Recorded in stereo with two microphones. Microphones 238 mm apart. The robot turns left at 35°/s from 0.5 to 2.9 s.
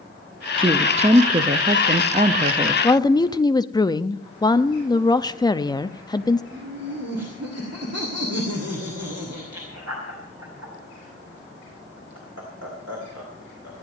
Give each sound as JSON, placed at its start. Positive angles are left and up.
{"t": 0.6, "sound": "a woman speaking", "azimuth_deg": -40, "distance_m": 0.7}
{"t": 2.8, "sound": "a woman speaking", "side_deg": 15, "distance_m": 0.5}
{"t": 6.5, "sound": "laughter", "side_deg": -75, "distance_m": 2.5}